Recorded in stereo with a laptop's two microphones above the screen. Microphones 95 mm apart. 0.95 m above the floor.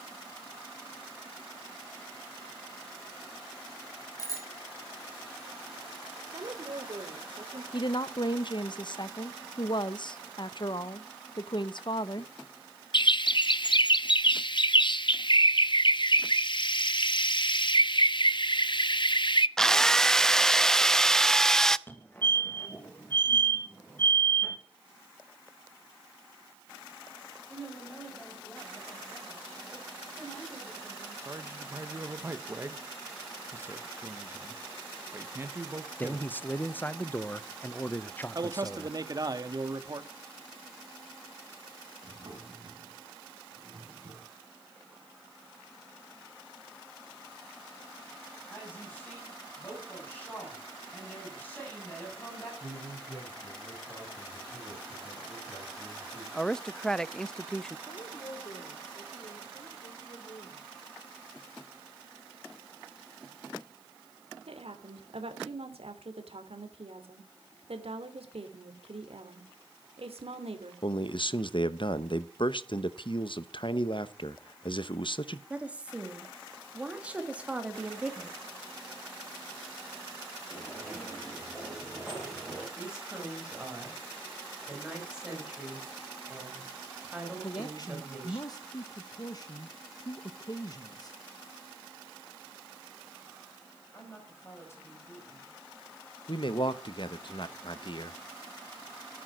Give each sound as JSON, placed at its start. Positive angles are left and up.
{"t": 4.2, "sound": "a bicycle bell", "side_deg": 35, "distance_m": 3.5}
{"t": 6.3, "sound": "a woman speaking", "side_deg": -55, "distance_m": 3.0}
{"t": 7.7, "sound": "a woman speaking", "side_deg": 55, "distance_m": 0.6}
{"t": 12.9, "sound": "a bird", "side_deg": 55, "distance_m": 0.6}
{"t": 19.6, "sound": "a drill", "side_deg": 5, "distance_m": 0.6}
{"t": 21.9, "sound": "a fire alarm", "side_deg": 20, "distance_m": 2.0}
{"t": 27.5, "sound": "a woman speaking", "side_deg": 10, "distance_m": 7.0}
{"t": 31.2, "sound": "a man speaking", "side_deg": -25, "distance_m": 0.9}
{"t": 36.0, "sound": "a man speaking", "side_deg": 20, "distance_m": 0.5}
{"t": 38.4, "sound": "a man speaking", "side_deg": -40, "distance_m": 1.5}
{"t": 42.0, "sound": "a drawer", "side_deg": -55, "distance_m": 3.0}
{"t": 48.5, "sound": "a woman speaking", "side_deg": 15, "distance_m": 8.5}
{"t": 52.6, "sound": "a man speaking", "side_deg": 15, "distance_m": 8.0}
{"t": 56.3, "sound": "a man speaking", "side_deg": 10, "distance_m": 0.6}
{"t": 57.9, "sound": "a woman speaking", "side_deg": 65, "distance_m": 3.0}
{"t": 64.5, "sound": "a woman speaking", "side_deg": -85, "distance_m": 2.5}
{"t": 70.8, "sound": "a man speaking", "side_deg": 55, "distance_m": 0.8}
{"t": 75.5, "sound": "a woman speaking", "side_deg": -15, "distance_m": 2.0}
{"t": 80.5, "sound": "footsteps", "side_deg": 10, "distance_m": 7.0}
{"t": 82.8, "sound": "a woman speaking", "side_deg": -10, "distance_m": 5.0}
{"t": 87.4, "sound": "a man speaking", "side_deg": 40, "distance_m": 0.7}
{"t": 93.9, "sound": "a woman speaking", "side_deg": 25, "distance_m": 4.5}
{"t": 96.3, "sound": "a man speaking", "side_deg": 55, "distance_m": 1.0}